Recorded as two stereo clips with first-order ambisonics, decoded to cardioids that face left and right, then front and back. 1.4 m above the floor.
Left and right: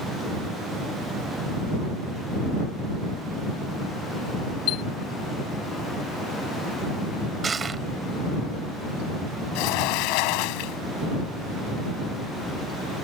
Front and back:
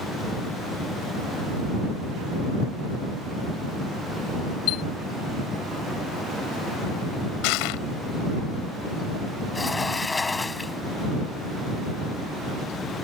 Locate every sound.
4.7 s a chime: 40° left
7.4 s crushing: 20° right
9.6 s a sliding door: 80° left